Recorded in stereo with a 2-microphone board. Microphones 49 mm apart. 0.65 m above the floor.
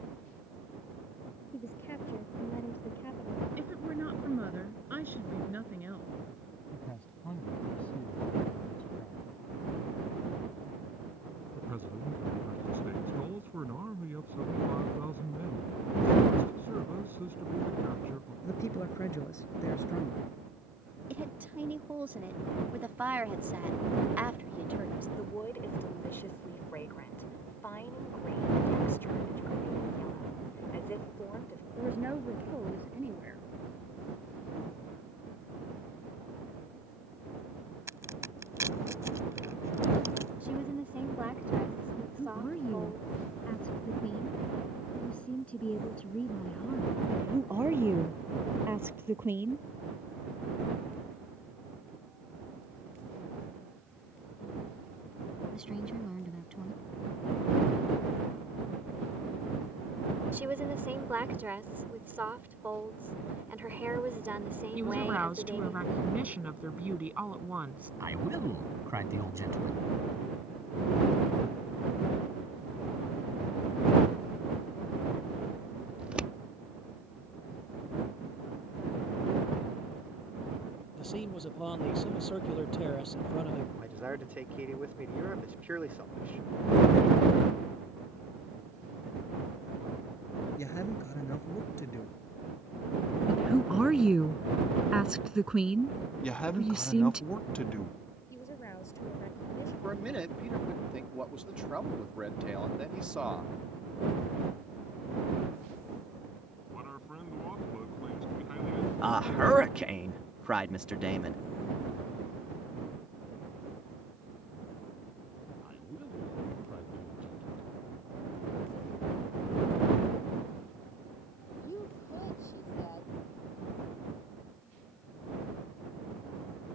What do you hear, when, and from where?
1.5 s a woman speaking: 50° left (ahead or behind)
3.6 s a woman speaking: 45° right (ahead or behind)
6.7 s a man speaking: 30° left (ahead or behind)
11.6 s a man speaking: 45° right (ahead or behind)
18.4 s a man speaking: 80° left
21.1 s a woman speaking: 35° right (ahead or behind)
25.2 s a woman speaking: 50° left (ahead or behind)
31.8 s a woman speaking: 35° right (ahead or behind)
37.9 s a crack: 75° right (ahead or behind)
40.4 s a woman speaking: 35° right (ahead or behind)
42.0 s a woman speaking: 25° left (ahead or behind)
47.1 s a woman speaking: 50° right (ahead or behind)
55.5 s a woman speaking: 15° right (ahead or behind)
60.3 s a woman speaking: 40° right (ahead or behind)
64.8 s a woman speaking: 30° right (ahead or behind)
68.0 s a man speaking: 75° right (ahead or behind)
76.0 s scissors: 20° right (ahead or behind)
81.0 s a man speaking: 10° left (ahead or behind)
83.8 s a man speaking: 30° right (ahead or behind)
90.6 s a man speaking: 70° left (ahead or behind)
93.3 s a woman speaking: 15° right (ahead or behind)
96.2 s a man speaking: 25° left (ahead or behind)
98.3 s a woman speaking: 80° left
99.8 s a man speaking: 20° right (ahead or behind)
106.7 s a man speaking: 15° right (ahead or behind)
109.0 s a man speaking: 15° right (ahead or behind)
115.6 s a man speaking: 25° right (ahead or behind)
121.6 s a woman speaking: 80° left